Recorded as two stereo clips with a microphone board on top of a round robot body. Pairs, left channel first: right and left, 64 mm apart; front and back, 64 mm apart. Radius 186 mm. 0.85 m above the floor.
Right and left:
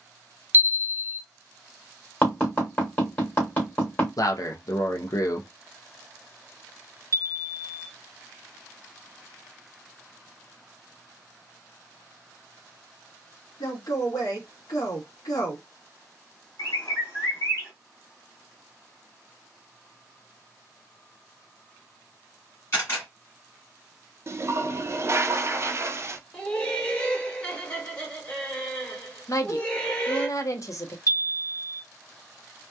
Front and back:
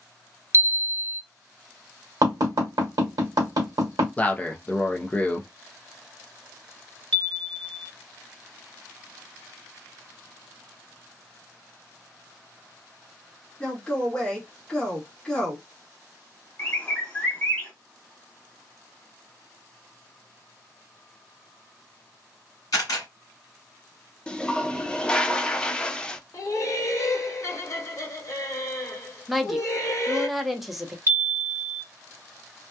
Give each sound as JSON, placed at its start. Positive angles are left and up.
{"t": 0.5, "sound": "a chime", "azimuth_deg": 140, "distance_m": 0.7}
{"t": 2.2, "sound": "tapping", "azimuth_deg": -155, "distance_m": 1.1}
{"t": 4.2, "sound": "a man speaking", "azimuth_deg": -70, "distance_m": 0.6}
{"t": 7.1, "sound": "a chime", "azimuth_deg": -60, "distance_m": 1.3}
{"t": 13.6, "sound": "a man speaking", "azimuth_deg": -75, "distance_m": 1.5}
{"t": 16.6, "sound": "a bird", "azimuth_deg": -65, "distance_m": 1.7}
{"t": 22.7, "sound": "a camera shutter", "azimuth_deg": -40, "distance_m": 1.5}
{"t": 24.3, "sound": "a toilet flushing", "azimuth_deg": 70, "distance_m": 0.7}
{"t": 26.3, "sound": "laughter", "azimuth_deg": -20, "distance_m": 1.5}
{"t": 29.3, "sound": "a woman speaking", "azimuth_deg": -95, "distance_m": 0.9}
{"t": 31.1, "sound": "a chime", "azimuth_deg": -120, "distance_m": 1.1}